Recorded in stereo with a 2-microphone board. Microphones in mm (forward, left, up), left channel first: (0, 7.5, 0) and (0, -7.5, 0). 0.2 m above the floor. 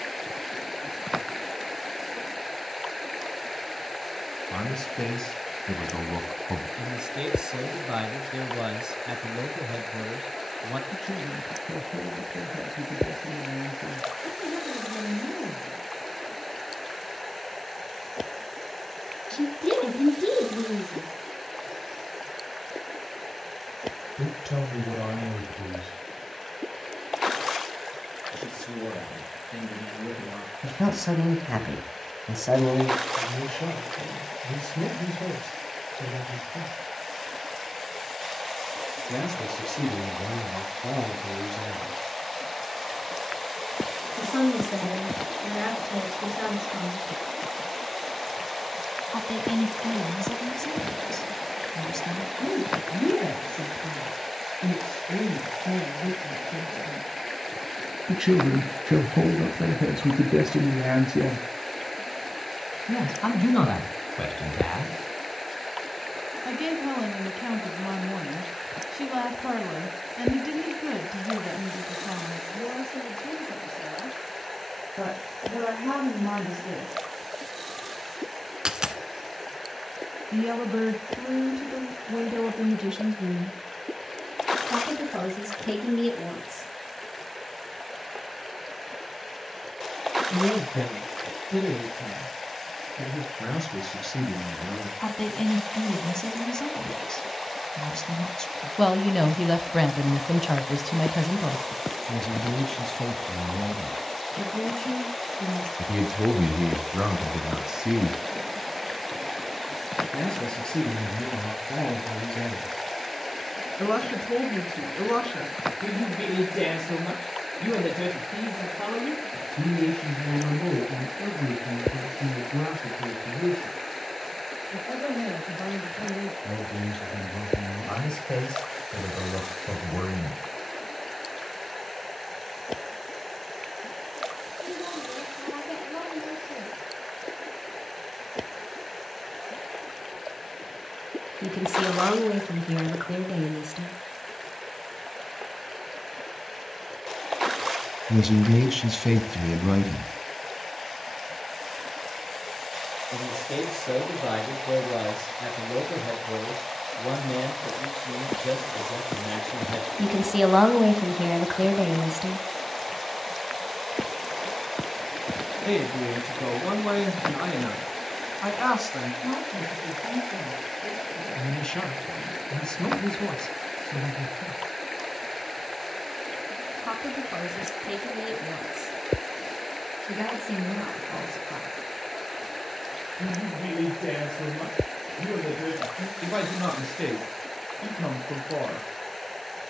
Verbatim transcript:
On the space, it was a look of In the states so divided, there was, at the local headquarters, one children. So show them what they have. You can just see them inside. What the heck is going on? She did. He did, Louisa. Don't tell me what I know, please. She swore at him, fingers ripping off. He felt suddenly happy, and suddenly... He was shocked. These small details so that he stopped. Jasper succeeded in bringing her home to Louisiana. The sun was setting, and their appetites were satisfied. Had there been a glimpse of themselves? Oh, yes, said Clara. An extremely pale, witness faced her. The children shall hold up their heads with the destiny hands yet. Yes, how did you know that? Questioned Dad. I gave Helen an account of my morning. She laughed heartily, and it did me good to hear that musical sound. Well said too, said Priscilla. But what I have in mind is this. The yellow bird flew to the window of the magician's room. Papa proposes taking me at once. Let him bitterly cry. And if Jasper succeeded in bringing... Had they any glimpse of themselves? Was that so? Well, you know, he left Brandon with some charges to my cousin Bud. Was engaged as faithfully in the wedding. Devotion was... If he had told me he was drunk, I could not see. Jasper succeeded in bringing her home to Louisiana. Elisha told me to. Elisha. Do you really dare so much? You and the dirty thieves that follow you? Two nations will revolt in everything but geographical position. If ever men combine determination... No games have been broken out. On his face, there was a look of worrying. Hold on, dear, while I get along with this. You can see a long way from here of a clear day, mister. Was engaged his faith to me in writing. In the states so divided, there was, at the local headquarters, one man for each unit, just as at the national headquarters. You can see a long way from here of a clear day, mister. They agreed to go one way and I another. I asked them, my focus was point blank, this way. And they shot at him and smote his horse so that he fell. Papa proposes taking me at once. The guide seemed not at all surprised. Do you really dare so much? You and the dirty thief? If I do not mistake, you come from far.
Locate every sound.
4.5 s a man speaking: 35° left (ahead or behind), 3 m; by 6.7 s centre (ahead or behind), 1.5 m
6.8 s a man speaking: 45° right (ahead or behind), 1.8 m
10.9 s a man speaking: 5° left (ahead or behind), 1.5 m
14.2 s a woman speaking: 25° left (ahead or behind), 3.5 m
19.3 s a woman speaking: 45° left (ahead or behind), 3 m
24.2 s a woman speaking: centre (ahead or behind), 3.5 m
28.4 s a man speaking: 75° left (ahead or behind), 5.5 m
30.6 s a man speaking: 15° right (ahead or behind), 1.5 m
33.2 s a man speaking: 75° left (ahead or behind), 6.5 m
39.1 s a man speaking: 40° left (ahead or behind), 4.5 m
44.2 s a woman speaking: 20° left (ahead or behind), 3.5 m
49.1 s a woman speaking: 35° left (ahead or behind), 1.5 m
52.4 s a woman speaking: 60° left (ahead or behind), 4 m
58.1 s a man speaking: 25° right (ahead or behind), 1.3 m
62.9 s a man speaking: 45° left (ahead or behind), 1.9 m
66.5 s a woman speaking: 5° right (ahead or behind), 1.7 m
72.5 s a woman speaking: 70° left (ahead or behind), 7 m
75.0 s a woman speaking: 35° left (ahead or behind), 4 m
78.7 s a dropped coin: 55° right (ahead or behind), 1.2 m
80.3 s a woman speaking: 35° right (ahead or behind), 2 m
84.7 s a woman speaking: 30° left (ahead or behind), 5 m
90.3 s a man speaking: 25° left (ahead or behind), 6 m
93.4 s a man speaking: 20° left (ahead or behind), 3.5 m
95.0 s a woman speaking: 40° left (ahead or behind), 1.5 m
98.8 s a woman speaking: 5° left (ahead or behind), 1.1 m
102.1 s a man speaking: 20° left (ahead or behind), 1.2 m
104.4 s a woman speaking: 80° left, 5.5 m
105.8 s a man speaking: 30° right (ahead or behind), 1.3 m
110.1 s a man speaking: 50° left (ahead or behind), 3 m
113.8 s a woman speaking: 35° left (ahead or behind), 2 m
115.8 s a man speaking: 15° left (ahead or behind), 4 m
119.3 s a man speaking: 45° left (ahead or behind), 2 m
124.7 s a man speaking: 50° left (ahead or behind), 6 m
126.4 s a man speaking: 35° left (ahead or behind), 3 m
127.9 s a man speaking: 75° left (ahead or behind), 9 m
134.6 s a woman speaking: 25° left (ahead or behind), 3.5 m
141.4 s a woman speaking: 30° right (ahead or behind), 1.8 m
148.1 s a man speaking: 20° right (ahead or behind), 1.3 m
153.1 s a man speaking: 40° left (ahead or behind), 7 m
160.0 s a woman speaking: 15° right (ahead or behind), 1.4 m
165.7 s a man speaking: 10° left (ahead or behind), 1.7 m
169.2 s a woman speaking: 75° left (ahead or behind), 6 m
171.3 s a man speaking: 50° left (ahead or behind), 1.7 m
176.8 s a woman speaking: 20° right (ahead or behind), 2 m
180.1 s a woman speaking: 25° left (ahead or behind), 4 m
183.2 s a man speaking: 65° left (ahead or behind), 5 m
186.2 s a man speaking: 25° left (ahead or behind), 3.5 m